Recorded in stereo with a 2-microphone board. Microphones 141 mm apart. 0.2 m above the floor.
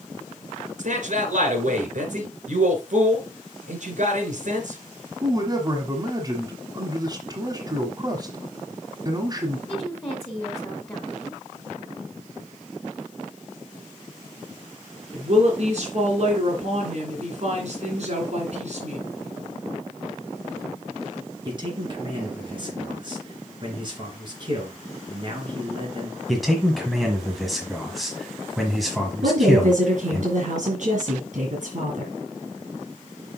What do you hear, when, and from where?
0.8 s a man speaking: 65° right (ahead or behind), 2.5 m
5.2 s a man speaking: 30° right (ahead or behind), 1.2 m
9.7 s a woman speaking: 15° left (ahead or behind), 1.8 m
15.1 s a woman speaking: 55° right (ahead or behind), 2.5 m
21.4 s a man speaking: 35° right (ahead or behind), 3 m
26.3 s a man speaking: centre (ahead or behind), 1.4 m
29.2 s a woman speaking: 65° right (ahead or behind), 2.5 m